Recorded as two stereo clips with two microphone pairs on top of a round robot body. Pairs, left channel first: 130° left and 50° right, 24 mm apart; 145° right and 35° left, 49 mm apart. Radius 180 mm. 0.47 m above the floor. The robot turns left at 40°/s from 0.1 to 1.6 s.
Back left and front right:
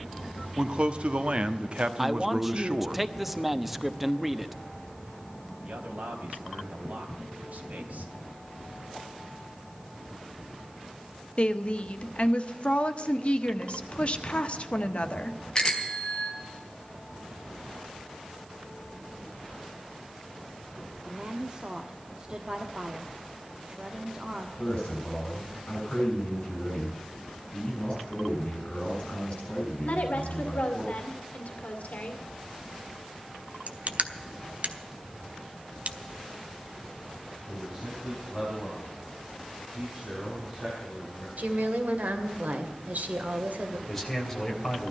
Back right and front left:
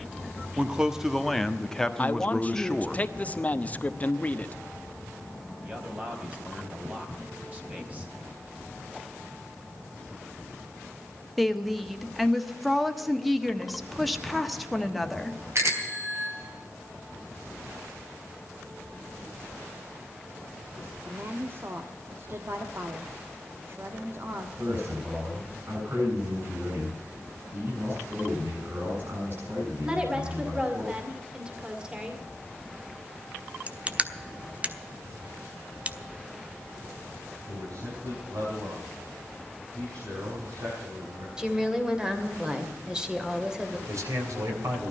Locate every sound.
0.6 s a man speaking: 30° right, 1.4 m; by 3.0 s 70° right, 1.4 m
2.0 s a man speaking: 120° right, 1.2 m
5.6 s a man speaking: 30° right, 3.5 m
11.4 s a woman speaking: 125° left, 1.6 m
15.6 s a bicycle bell: 65° left, 3 m
21.0 s a woman speaking: 5° left, 1.5 m
24.6 s a man speaking: 75° left, 7.5 m
29.9 s a woman speaking: 105° left, 2.5 m
33.7 s crushing: 30° right, 1.3 m
37.5 s a man speaking: 30° left, 4 m
41.4 s a woman speaking: 40° right, 2.5 m
43.9 s a man speaking: 50° left, 3.5 m